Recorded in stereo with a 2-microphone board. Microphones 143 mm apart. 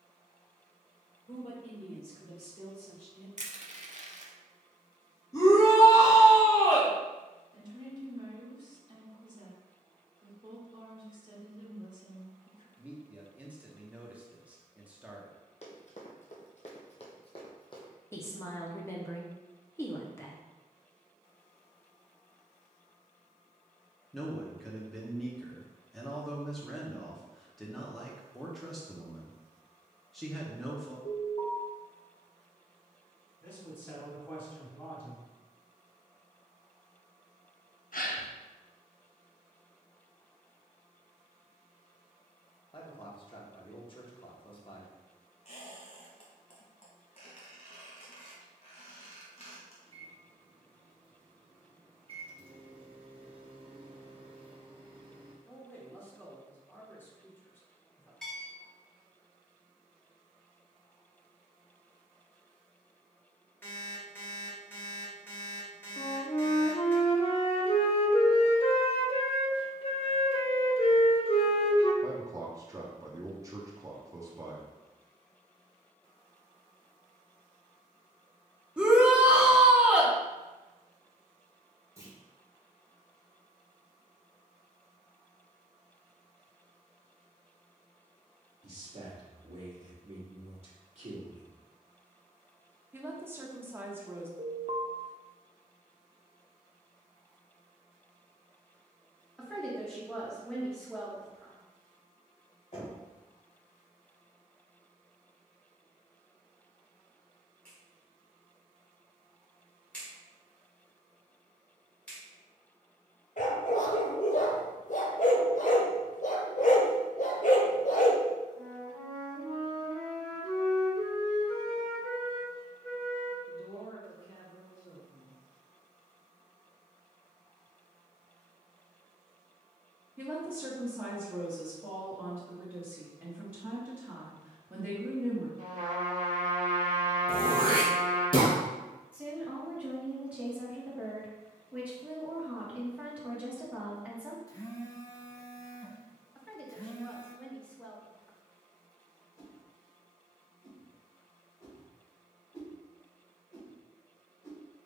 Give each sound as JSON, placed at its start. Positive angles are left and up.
{"t": 1.3, "sound": "a woman speaking", "side_deg": 55, "distance_m": 1.7}
{"t": 3.4, "sound": "crushing", "side_deg": -55, "distance_m": 0.6}
{"t": 5.3, "sound": "a shout", "side_deg": 20, "distance_m": 1.1}
{"t": 7.5, "sound": "a woman speaking", "side_deg": -30, "distance_m": 1.4}
{"t": 12.8, "sound": "a man speaking", "side_deg": -10, "distance_m": 0.7}
{"t": 15.6, "sound": "running footsteps", "side_deg": 50, "distance_m": 1.1}
{"t": 18.1, "sound": "a woman speaking", "side_deg": 20, "distance_m": 0.7}
{"t": 24.1, "sound": "a man speaking", "side_deg": 0, "distance_m": 0.7}
{"t": 31.1, "sound": "an alarm", "side_deg": 70, "distance_m": 1.3}
{"t": 33.4, "sound": "a man speaking", "side_deg": 15, "distance_m": 1.9}
{"t": 37.9, "sound": "a gasp", "side_deg": 80, "distance_m": 0.6}
{"t": 42.7, "sound": "a man speaking", "side_deg": 35, "distance_m": 1.0}
{"t": 45.5, "sound": "a squeak", "side_deg": 50, "distance_m": 1.3}
{"t": 49.9, "sound": "a microwave", "side_deg": -40, "distance_m": 0.7}
{"t": 55.5, "sound": "a man speaking", "side_deg": 15, "distance_m": 1.3}
{"t": 58.2, "sound": "a bell", "side_deg": 5, "distance_m": 1.0}
{"t": 63.6, "sound": "an alarm clock", "side_deg": 15, "distance_m": 1.1}
{"t": 66.0, "sound": "a flute", "side_deg": 40, "distance_m": 0.6}
{"t": 72.0, "sound": "a man speaking", "side_deg": -20, "distance_m": 0.6}
{"t": 78.8, "sound": "a shout", "side_deg": -5, "distance_m": 0.9}
{"t": 82.0, "sound": "a clunk", "side_deg": -20, "distance_m": 1.1}
{"t": 88.6, "sound": "a man speaking", "side_deg": -50, "distance_m": 1.5}
{"t": 92.9, "sound": "a woman speaking", "side_deg": -15, "distance_m": 0.7}
{"t": 94.4, "sound": "an alarm", "side_deg": -60, "distance_m": 0.6}
{"t": 99.4, "sound": "a woman speaking", "side_deg": 5, "distance_m": 0.8}
{"t": 102.7, "sound": "knocking", "side_deg": 60, "distance_m": 2.0}
{"t": 107.7, "sound": "a clap", "side_deg": 10, "distance_m": 1.7}
{"t": 113.4, "sound": "a dog barking", "side_deg": 60, "distance_m": 0.6}
{"t": 118.6, "sound": "a flute", "side_deg": 10, "distance_m": 1.8}
{"t": 123.5, "sound": "a woman speaking", "side_deg": 25, "distance_m": 1.8}
{"t": 130.2, "sound": "a woman speaking", "side_deg": -10, "distance_m": 1.1}
{"t": 135.6, "sound": "a trumpet", "side_deg": -60, "distance_m": 0.9}
{"t": 137.3, "sound": "throat clearing", "side_deg": 35, "distance_m": 1.5}
{"t": 139.1, "sound": "a woman speaking", "side_deg": -10, "distance_m": 1.0}
{"t": 144.5, "sound": "a phone buzzing", "side_deg": 25, "distance_m": 0.6}
{"t": 146.3, "sound": "a woman speaking", "side_deg": 10, "distance_m": 0.7}
{"t": 149.4, "sound": "a whoosh", "side_deg": 25, "distance_m": 1.9}